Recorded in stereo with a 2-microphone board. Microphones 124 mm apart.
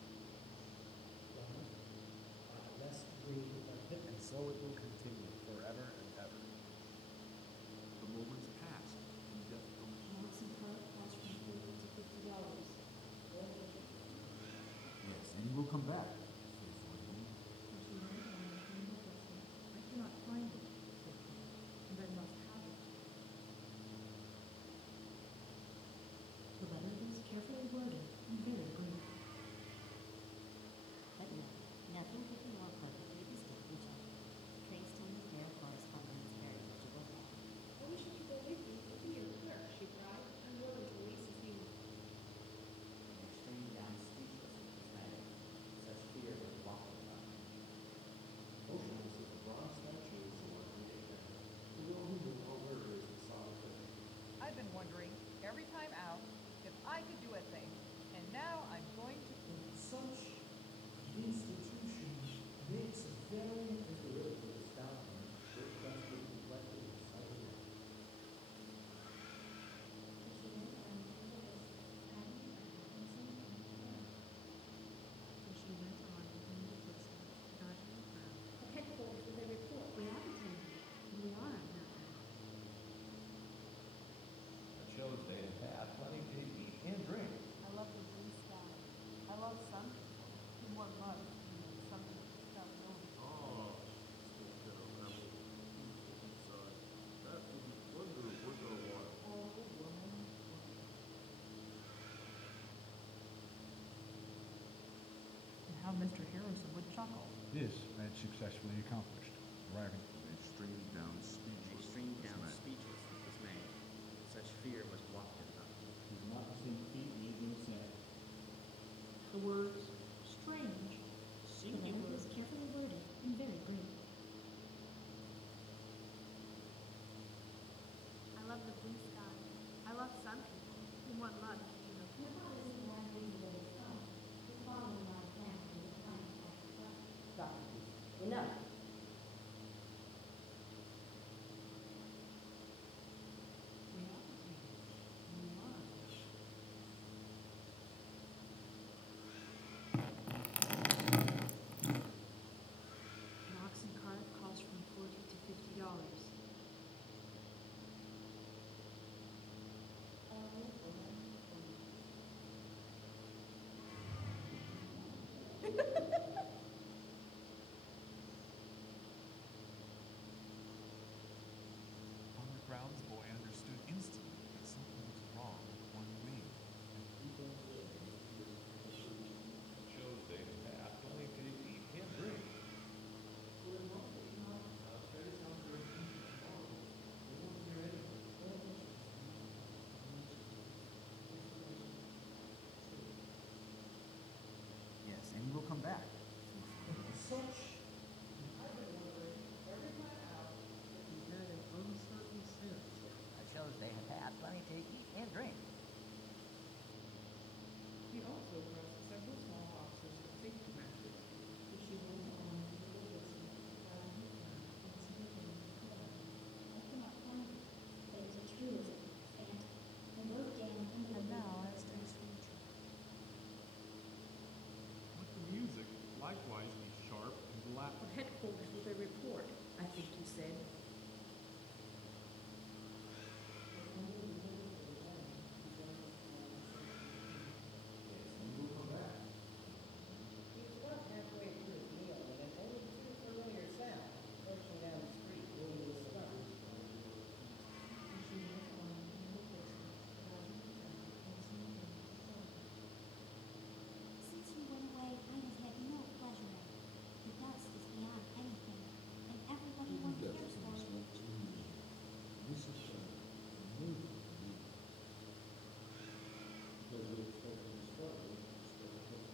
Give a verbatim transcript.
Let's agree with our hip. And so it will continue forever and ever. The moments passed, and death comes. Handsome heart costs from forty to fifty dollars. Yes, and he will come back. I cannot find it, and I must have it. The letter was carefully worded and very brief. But no, nothing could be more perfectly distinct each other. Traced in the fair correspondence very legible. I wish you could go with me to be your clerk, she cried. I'm willing to release his name. And extreme down speechless with this matter. Such fear was walking about him. Motionless as a bronze statue is the one who did that. The will who knew all murderers in solitary. I've been wondering, every time out, if I could do a thing, and now I'm going to... And such institution makes a very theoretical astoundment that just be reflected in such a way. So she went on within the footsteps, dodging the crowd. The headquarters with a report. We have a team. We are now. It shows they have had plenty to eat and drink. I love the blue sky. I love sun. More mud and something without knowing. Oh, still get a rebel inside. That would be wonder worth our while. Oh, woman. And how Mister Harrison would chuckle. This I had successfully accomplished. Arriving. They streamed down speechless. They streamed down speechless with dismay. Such fear was wafted about them. His moccasined feet made no sound. The words strange, singular. The letter was carefully worded and very brief. I love the blue sky. I love some people whom one loves, you know. The thought is in that reasonable stuff. The following my family is trying to ask for. Stop. Enough. Farmer Brown's boy understood instantly that something was wrong with one wing. And people shows they had had plenty to eat and drink. Yes, and he will come back. Such, I've been wondering, every time out, if you hear an uncertain sense. That shows they have had plenty to eat and drink. He also pressed several small boxes of safety matches, which he went on to the listen, while he turned and speaking in the crowd. I cannot find it, but it's a truism, and, and wrote down in the now as to his future. But the music likewise be sharp and Latin. Headquarters with a report, I think you said. He's about halfway through his meal when an only too familiar sound approaching down the street blew his stomach. And she went on in the footsteps, dodging the crowd and sneaking into the corner. Since you went away, I have had no pleasure in it. The dust is beyond anything, and everybody one cares for it. This is a movie. Because we expect to start with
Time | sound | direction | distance
1.3 | a man speaking | 70° left (ahead or behind) | 5 m
4.1 | a man speaking | 25° right (ahead or behind) | 1.0 m
8.0 | a man speaking | 5° right (ahead or behind) | 2.5 m
10.1 | a woman speaking | 45° right (ahead or behind) | 5.5 m
13.3 | a man speaking | 50° left (ahead or behind) | 7.5 m
15.0 | a man speaking | 40° left (ahead or behind) | 1.7 m
17.7 | a woman speaking | 10° left (ahead or behind) | 2.5 m
19.7 | a woman speaking | 10° right (ahead or behind) | 2.5 m
26.6 | a woman speaking | 50° right (ahead or behind) | 2.5 m
31.2 | a woman speaking | 50° left (ahead or behind) | 1.9 m
37.8 | a woman speaking | 60° left (ahead or behind) | 4.5 m
43.1 | a man speaking | 20° right (ahead or behind) | 7.5 m
48.7 | a man speaking | 85° right | 8.5 m
54.4 | a woman speaking | 10° left (ahead or behind) | 1.3 m
59.5 | a man speaking | 20° right (ahead or behind) | 7.5 m
63.9 | a man speaking | 15° right (ahead or behind) | 7.5 m
70.2 | a woman speaking | 5° right (ahead or behind) | 6 m
75.4 | a woman speaking | centre (ahead or behind) | 3 m
78.6 | a woman speaking | 15° left (ahead or behind) | 4 m
80.0 | a woman speaking | 10° left (ahead or behind) | 3 m
84.7 | a man speaking | 20° left (ahead or behind) | 4.5 m
87.6 | a woman speaking | 40° right (ahead or behind) | 2.0 m
93.2 | a man speaking | 40° right (ahead or behind) | 2.5 m
99.2 | a woman speaking | 20° right (ahead or behind) | 4.5 m
105.7 | a woman speaking | 15° right (ahead or behind) | 1.9 m
107.5 | a man speaking | 10° left (ahead or behind) | 1.0 m
110.1 | a man speaking | 25° right (ahead or behind) | 2.0 m
111.6 | a man speaking | 5° left (ahead or behind) | 2.5 m
116.1 | a man speaking | 50° left (ahead or behind) | 2.5 m
119.3 | a woman speaking | 55° right (ahead or behind) | 2.5 m
121.7 | a woman speaking | 50° left (ahead or behind) | 2.5 m
128.4 | a woman speaking | 5° right (ahead or behind) | 2.5 m
132.2 | a woman speaking | 25° left (ahead or behind) | 8 m
137.4 | a man speaking | 10° left (ahead or behind) | 7 m
143.9 | a woman speaking | 5° left (ahead or behind) | 2.5 m
149.9 | dripping | 10° left (ahead or behind) | 1.1 m
153.5 | a woman speaking | 10° left (ahead or behind) | 2.5 m
160.3 | a woman speaking | 70° right (ahead or behind) | 8.5 m
163.9 | a splash | 65° right (ahead or behind) | 6.5 m
165.6 | a giggle | centre (ahead or behind) | 1.5 m
172.4 | a man speaking | 5° left (ahead or behind) | 1.1 m
177.2 | a man speaking | 55° right (ahead or behind) | 6.5 m
179.7 | a man speaking | 10° right (ahead or behind) | 5 m
183.6 | a man speaking | 20° right (ahead or behind) | 9 m
188.4 | a man speaking | 55° right (ahead or behind) | 7.5 m
195.0 | a man speaking | 25° left (ahead or behind) | 1.4 m
196.9 | a man speaking | 80° right | 9.5 m
198.6 | a woman speaking | 25° right (ahead or behind) | 8.5 m
201.1 | a woman speaking | 25° left (ahead or behind) | 3.5 m
203.3 | a man speaking | 20° left (ahead or behind) | 1.0 m
208.1 | a woman speaking | 10° left (ahead or behind) | 4 m
211.7 | a woman speaking | 80° right | 6.5 m
216.7 | a woman speaking | 60° left (ahead or behind) | 6 m
218.1 | a woman speaking | 70° right (ahead or behind) | 7.5 m
221.1 | a woman speaking | 25° left (ahead or behind) | 1.3 m
225.2 | a man speaking | 20° right (ahead or behind) | 1.6 m
228.0 | a woman speaking | 5° left (ahead or behind) | 3.5 m
233.7 | a woman speaking | 40° right (ahead or behind) | 8 m
238.1 | a man speaking | 50° right (ahead or behind) | 7 m
240.6 | a man speaking | 70° left (ahead or behind) | 5 m
245.5 | a man speaking | 35° right (ahead or behind) | 3.5 m
248.1 | a woman speaking | 5° left (ahead or behind) | 6.5 m
254.2 | a woman speaking | 50° left (ahead or behind) | 1.6 m
259.9 | a man speaking | 55° left (ahead or behind) | 4.5 m
266.8 | a man speaking | 55° left (ahead or behind) | 8 m